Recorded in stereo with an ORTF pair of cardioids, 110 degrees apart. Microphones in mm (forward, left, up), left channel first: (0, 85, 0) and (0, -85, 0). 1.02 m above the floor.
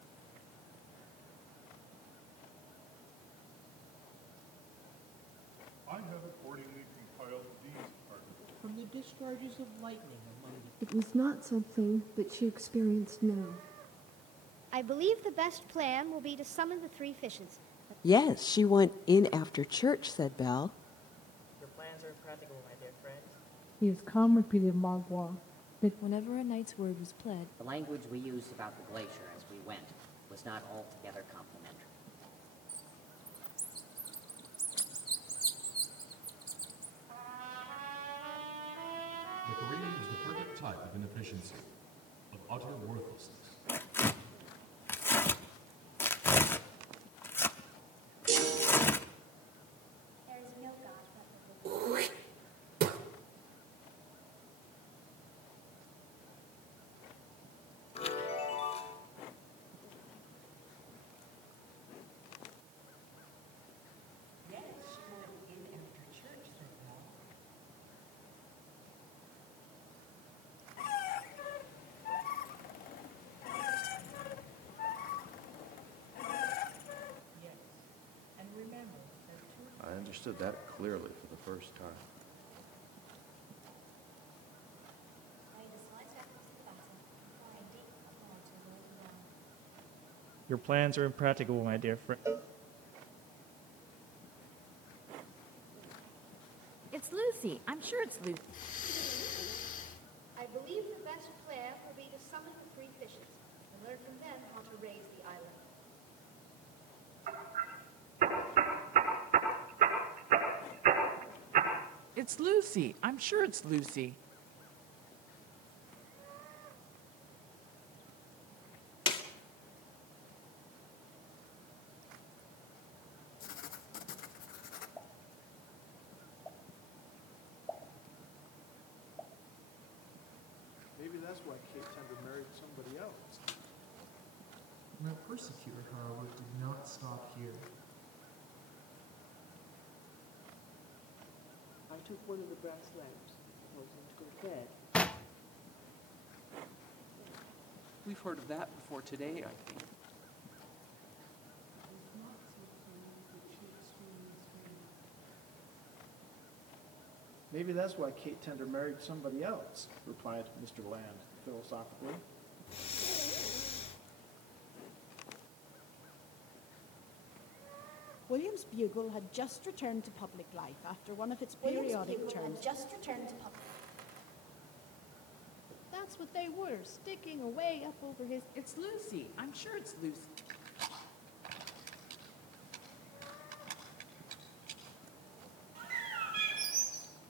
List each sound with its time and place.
5.9 s a man speaking: 65° right, 6 m; by 8.5 s 45° right, 4.5 m
8.6 s a man speaking: 35° right, 1.8 m
10.8 s a woman speaking: 15° right, 0.9 m
14.7 s a woman speaking: 45° right, 0.6 m
18.0 s a woman speaking: 25° left, 0.5 m
21.6 s a man speaking: 15° left, 3 m
23.8 s a woman speaking: 10° left, 0.7 m
26.0 s a woman speaking: 50° left, 0.6 m
27.6 s a man speaking: 20° right, 2 m
32.7 s a bird: 25° right, 3 m
37.1 s a trumpet: 60° right, 8 m
39.5 s a man speaking: 55° right, 7.5 m
43.7 s tearing paper: 15° left, 0.9 m
48.3 s a chime: 55° right, 6 m
50.3 s a woman speaking: 60° right, 7 m
51.6 s throat clearing: 70° right, 2.0 m
58.0 s a chime: 40° left, 3.5 m
64.4 s a woman speaking: 65° right, 9 m
70.8 s a squeak: 70° left, 0.9 m
77.3 s a woman speaking: 60° right, 4.5 m
79.8 s a man speaking: 65° right, 1.3 m
85.5 s a woman speaking: 50° right, 5.5 m
90.5 s a man speaking: 55° right, 0.5 m
92.2 s a cowbell: 15° right, 1.2 m
96.9 s a woman speaking: 10° right, 1.0 m
98.5 s breathing: 55° left, 1.6 m
100.4 s a woman speaking: 55° right, 5.5 m
107.3 s hammering: 60° right, 7 m
112.2 s a woman speaking: 60° right, 0.6 m
119.1 s a snare drum: 35° left, 2.5 m
123.4 s writing: 65° left, 1.3 m
125.0 s a pop: 5° left, 2.5 m
131.0 s a man speaking: 70° left, 2 m
133.5 s a snare drum: 50° left, 1.0 m
135.0 s a man speaking: 60° right, 8 m
141.9 s a woman speaking: 45° left, 2 m
144.9 s knocking: 5° left, 0.5 m
148.1 s a woman speaking: straight ahead, 1.6 m
151.8 s a woman speaking: 60° right, 8.5 m
157.5 s a man speaking: 50° right, 2.0 m
162.7 s breathing: 35° left, 0.9 m
168.3 s a woman speaking: 40° left, 0.9 m
171.6 s a woman speaking: 55° right, 6 m
173.6 s footsteps: 65° right, 4.5 m
175.9 s a woman speaking: 50° left, 1.0 m
178.6 s a woman speaking: 70° left, 2.0 m
180.4 s crushing: 60° right, 7 m
185.8 s a bird: 60° right, 5 m